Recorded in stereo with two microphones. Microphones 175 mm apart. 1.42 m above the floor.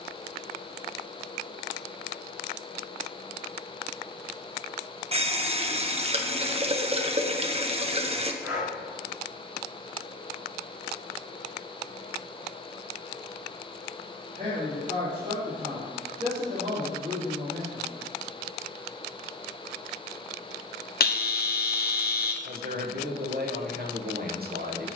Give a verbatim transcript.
Apparently the car struck the top just at the moment of losing momentum. Has there been a delay on account of the landslide?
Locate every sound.
5.1 s a running tap: 35° right (ahead or behind), 0.6 m
8.4 s breathing: 15° right (ahead or behind), 3 m
14.4 s a man speaking: 45° right (ahead or behind), 2.5 m
21.0 s a bell: 65° left (ahead or behind), 0.8 m
22.4 s a man speaking: 60° right (ahead or behind), 0.9 m